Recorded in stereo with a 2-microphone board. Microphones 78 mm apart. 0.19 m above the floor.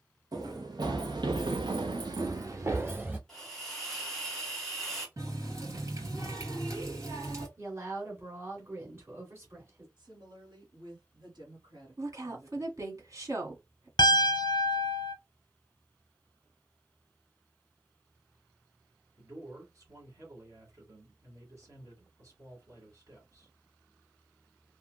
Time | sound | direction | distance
0.3 | running footsteps | 50° right (ahead or behind) | 1.6 m
3.3 | a hiss | 5° left (ahead or behind) | 1.7 m
5.2 | a running tap | 40° right (ahead or behind) | 2 m
7.6 | a woman speaking | 30° right (ahead or behind) | 1.7 m
10.0 | a woman speaking | 60° right (ahead or behind) | 2 m
12.0 | a woman speaking | 40° right (ahead or behind) | 1.3 m
14.0 | a piano | 70° left (ahead or behind) | 0.5 m
19.2 | a man speaking | 40° right (ahead or behind) | 2.0 m